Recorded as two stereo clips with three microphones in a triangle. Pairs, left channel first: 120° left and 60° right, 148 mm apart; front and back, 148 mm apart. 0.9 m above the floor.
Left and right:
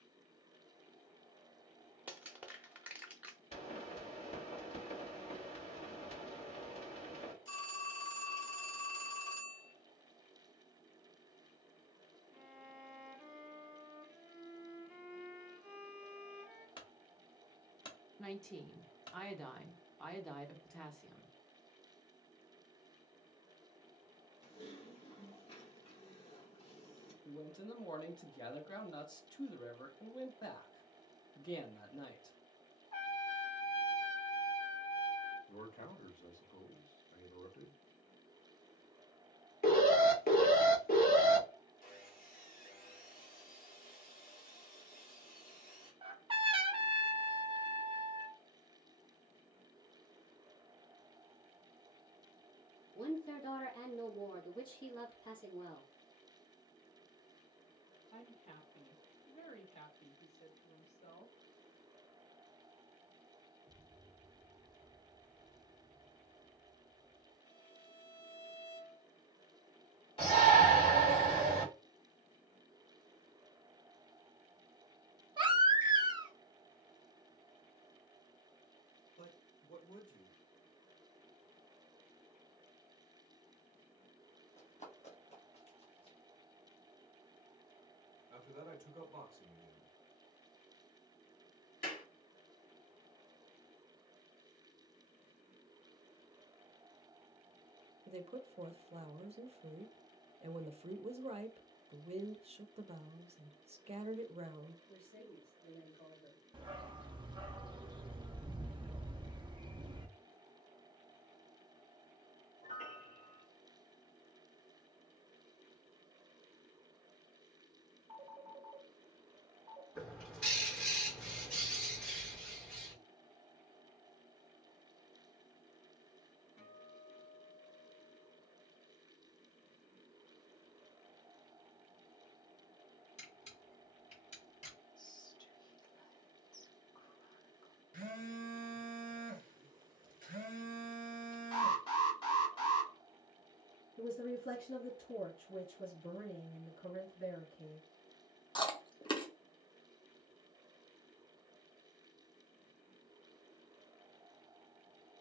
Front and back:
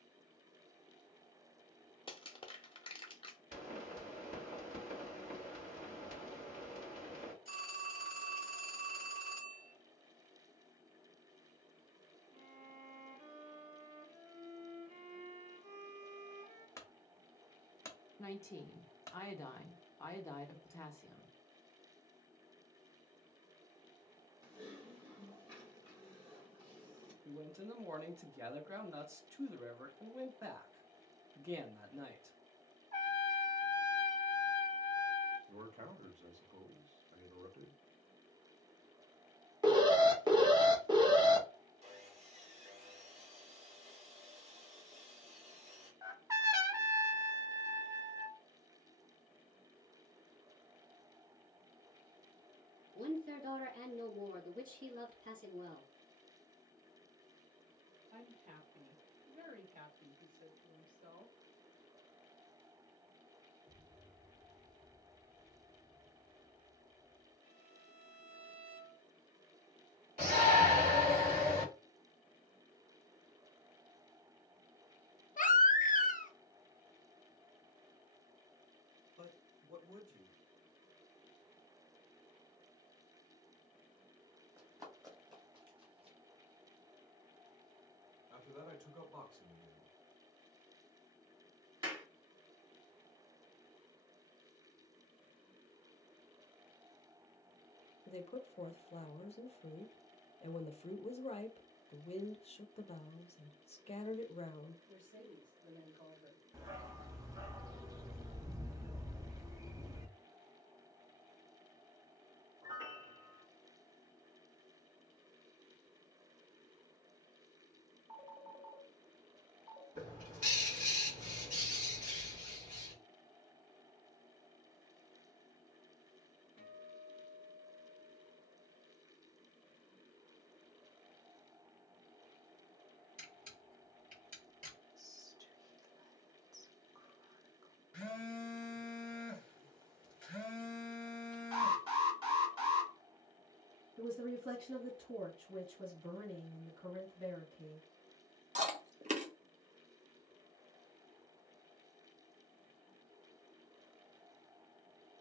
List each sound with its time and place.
2.1 s crushing: 10° left, 0.6 m
3.5 s a pop: 165° left, 2 m
7.5 s a phone ringing: 175° right, 2 m
12.3 s a violin: 145° right, 0.9 m
16.8 s a clunk: 70° left, 0.6 m
18.2 s a woman speaking: 40° left, 0.7 m
24.4 s typing on a keyboard: 135° left, 1.2 m
27.2 s a man speaking: 130° left, 0.7 m
32.9 s a trumpet: 170° left, 2 m
35.5 s a man speaking: 145° left, 0.7 m
39.6 s an alarm: 120° left, 0.8 m
41.8 s sawing: 135° left, 1.3 m
46.0 s a trumpet: 115° right, 0.5 m
53.0 s a woman speaking: 175° left, 1.5 m
58.1 s a woman speaking: 160° left, 1.3 m
63.7 s an explosion: 130° right, 0.7 m
67.4 s a violin: straight behind, 2.5 m
70.2 s a shout: 175° left, 2 m
75.4 s a baby crying: 5° right, 0.6 m
79.2 s a man speaking: 150° left, 1.5 m
84.6 s running footsteps: 110° left, 1.5 m; by 86.2 s 155° left, 1.3 m
88.3 s a man speaking: 115° right, 1.4 m
91.8 s a clap: 125° left, 1.6 m
98.1 s a woman speaking: 30° right, 0.5 m
104.9 s a woman speaking: 170° left, 2 m
106.5 s a dog barking: 115° right, 0.5 m
112.6 s a piano: 120° left, 0.8 m
118.1 s a phone ringing: 115° right, 1.2 m
120.0 s a bird: 155° right, 1.5 m
126.6 s a guitar: 160° left, 2 m
133.2 s a camera shutter: 160° left, 1.8 m
135.0 s whispering: 140° left, 0.5 m
137.9 s a phone buzzing: 85° right, 0.7 m
141.5 s an alarm: 150° left, 1.4 m
144.0 s a woman speaking: 120° left, 1.4 m
148.6 s chewing: 170° left, 0.7 m